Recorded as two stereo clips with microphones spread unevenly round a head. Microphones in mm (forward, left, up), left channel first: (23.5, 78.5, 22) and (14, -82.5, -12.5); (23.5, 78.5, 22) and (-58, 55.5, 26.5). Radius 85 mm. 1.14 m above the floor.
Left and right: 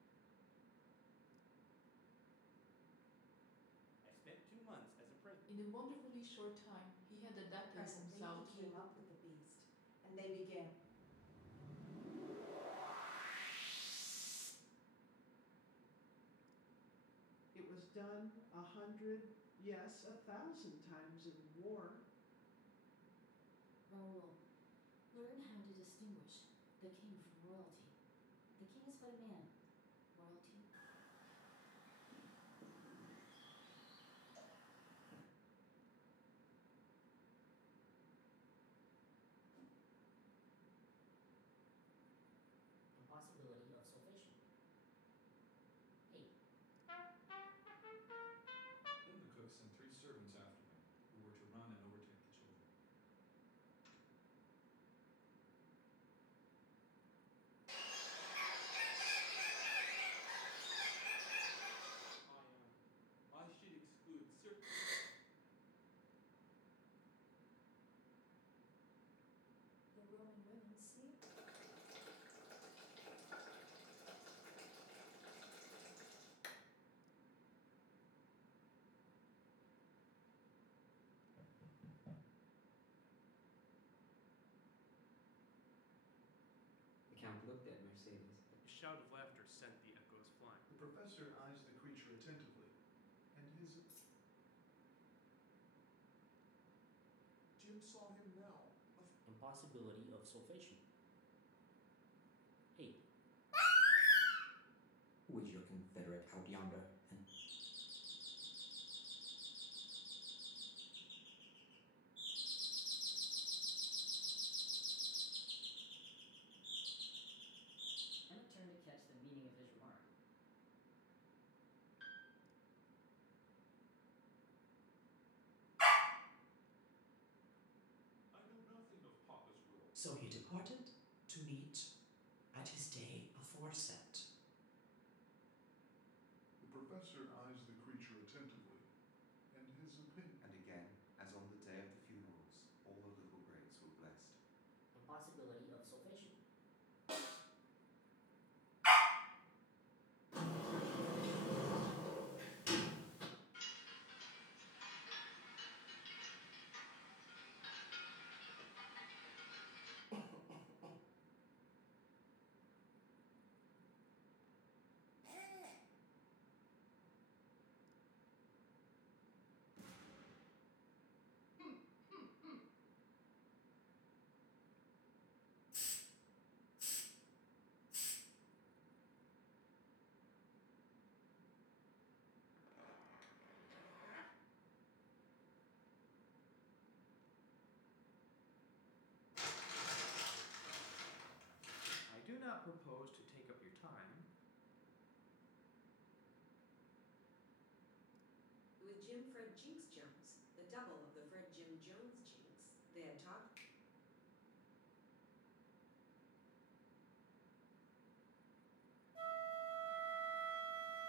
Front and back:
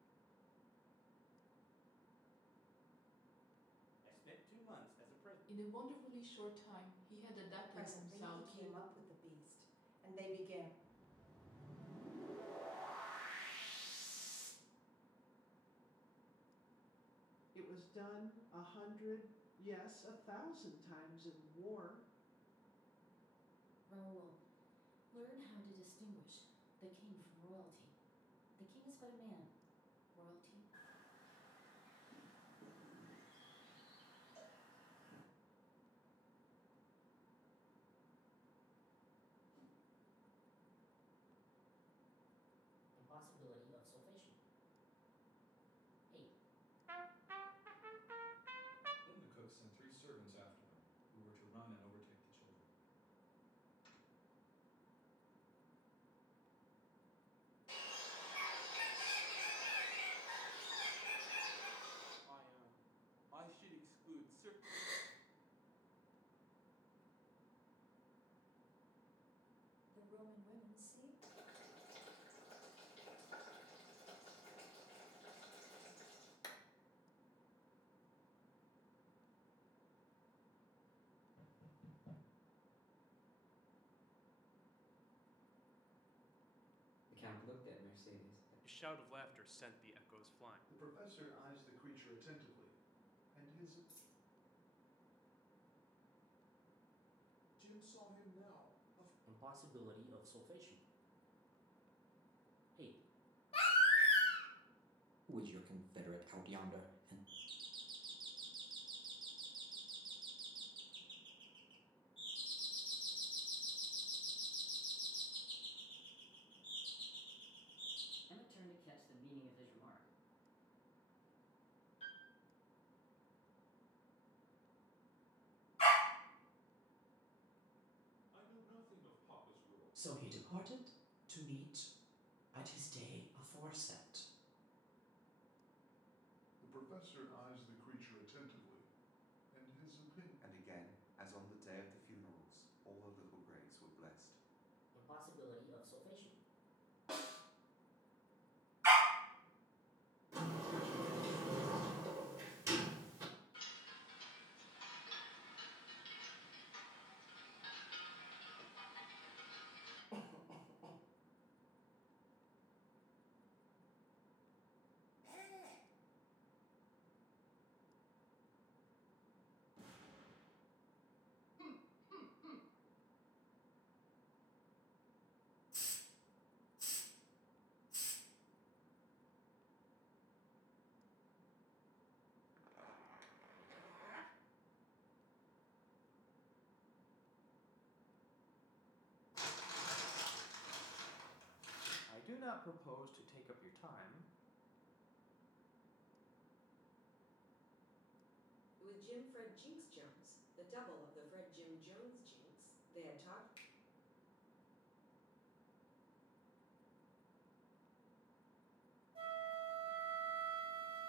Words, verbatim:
I spent two months as a prisoner. In a wonderfully short time, he had adapted himself. He came up with the beast, and they began. It was done a hundred, yes, a thousand times in war. Raoul, learn how to distinguish the king from royalty. The king is but a man. Royalty. The possibility of salvation. Eight. Then the cook sent three servants after him, who were to run and overtake the children. I should exclude certain. The Roman women see. The Count looked at Mercedes. A shout of laughter sent the echoes flying. The professor eyes the creature attentively. And his... Jim saw him now. The possibility of salvation. Eight. Who is your confederate out yonder? And Emma turned to catch the meaning of his remark. Of Papa's rule. So he departed to meet at his day aforeset. The professor eyes the creature attentively, and his opinion. And again, as on the day of the funerals, all the little graves were blessed. The possibility of salvation. I do not propose to take up your time. With Jim Fred Jinx Jones, the double of the Fred Jim Jones Jinx, they had talked.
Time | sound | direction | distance
4.0 | a man speaking | straight ahead | 1.1 m
5.5 | a woman speaking | 10° left | 1.0 m
7.8 | a woman speaking | 130° left | 1.4 m
10.8 | a whoosh | 35° right | 2 m
17.6 | a woman speaking | 40° left | 0.8 m
23.9 | a woman speaking | 70° left | 1.6 m
30.7 | a bird | 35° right | 1.7 m
34.4 | a cowbell | 15° right | 2.5 m
39.5 | a whoosh | 15° right | 2.5 m
43.0 | a man speaking | 60° right | 1.9 m
46.9 | a trumpet | 145° left | 0.6 m
49.0 | a man speaking | 15° right | 2 m
53.9 | snoring | 35° left | 2 m
57.7 | a bird | 25° right | 2.5 m
62.3 | a man speaking | 135° left | 0.9 m
64.6 | a gasp | 90° right | 1.1 m
69.9 | a woman speaking | 130° left | 1.5 m
71.2 | boiling | 35° right | 2 m
76.4 | a clap | 60° left | 0.9 m
81.4 | knocking | 5° right | 1.0 m
87.1 | a man speaking | 40° left | 1.7 m
88.6 | a man speaking | 100° left | 0.5 m
90.7 | a man speaking | 90° right | 1.8 m
93.9 | a dropped coin | 60° left | 2.5 m
97.6 | a woman speaking | 10° right | 1.4 m
99.3 | a man speaking | 115° right | 0.6 m
103.5 | a baby crying | 20° left | 0.7 m
105.3 | a man speaking | 165° left | 0.8 m
107.3 | a doorbell | 165° left | 0.8 m
112.2 | a doorbell | 15° right | 2.5 m
118.3 | a man speaking | 15° left | 1.4 m
122.0 | a piano | 10° right | 1.5 m
125.8 | a dog barking | 5° right | 2.5 m
128.3 | a man speaking | 5° right | 1.9 m
129.9 | a woman speaking | 115° right | 1.1 m
136.6 | a man speaking | 20° right | 1.8 m
140.4 | a man speaking | 70° left | 1.3 m
144.9 | a man speaking | 5° right | 1.9 m
147.1 | a snare drum | 90° right | 1.0 m
148.8 | a dog barking | 170° left | 0.9 m
150.3 | a sliding door | 155° left | 1.1 m
153.5 | a chime | 40° left | 1.2 m
160.1 | a cough | 60° right | 1.5 m
165.2 | a squeak | 35° right | 0.7 m
169.8 | an explosion | 115° right | 0.6 m
171.6 | laughter | 45° left | 2.5 m
175.7 | a hiss | 55° left | 2 m
182.6 | a zipper | 135° left | 0.8 m
189.3 | crumpling | 55° left | 2.5 m
192.1 | a man speaking | 60° left | 0.7 m
198.8 | a woman speaking | 5° right | 2 m
203.6 | a finger snap | 35° left | 1.3 m
209.2 | a flute | 150° right | 0.5 m